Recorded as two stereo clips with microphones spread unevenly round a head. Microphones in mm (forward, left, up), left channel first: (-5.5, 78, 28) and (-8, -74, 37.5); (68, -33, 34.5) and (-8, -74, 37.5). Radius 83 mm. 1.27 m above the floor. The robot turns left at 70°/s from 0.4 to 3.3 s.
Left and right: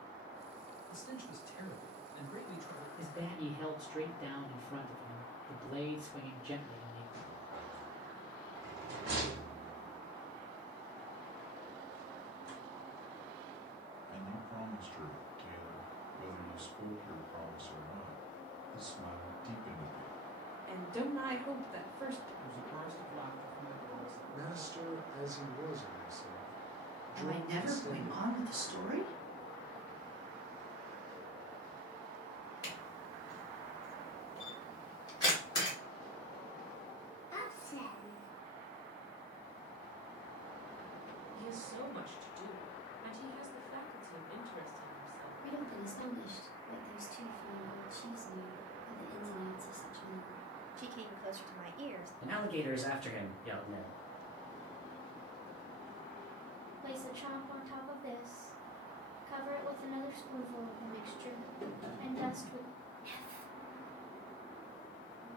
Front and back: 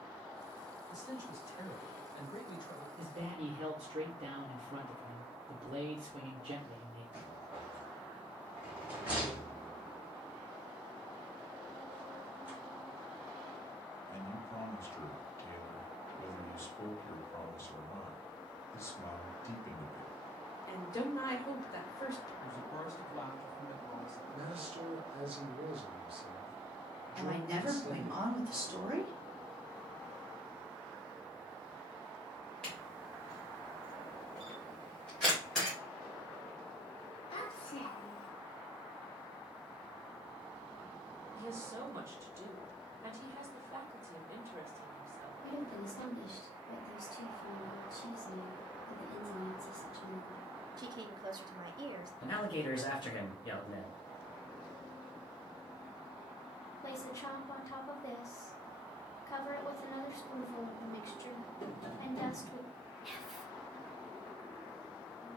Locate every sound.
0.9 s a man speaking: 120° left, 1.3 m; by 2.9 s 20° right, 1.3 m
3.0 s a man speaking: 150° right, 0.7 m; by 7.0 s 175° right, 0.7 m
7.1 s a rattle: 80° right, 1.6 m
14.1 s a man speaking: 30° right, 1.1 m
20.7 s a woman speaking: 15° right, 1.2 m
22.4 s a woman speaking: 25° right, 1.7 m
24.3 s a man speaking: 160° right, 0.7 m
27.2 s a woman speaking: 80° right, 1.1 m
32.6 s a camera shutter: 110° left, 1.0 m
37.3 s a child speaking: 15° left, 0.7 m
41.4 s a woman speaking: 90° right, 1.2 m
45.4 s a woman speaking: 65° left, 0.9 m
50.8 s a woman speaking: 125° right, 0.6 m
52.2 s a man speaking: 5° left, 1.1 m
56.8 s a woman speaking: 25° right, 1.1 m
61.6 s tapping: straight ahead, 1.1 m
63.0 s whispering: 60° right, 1.0 m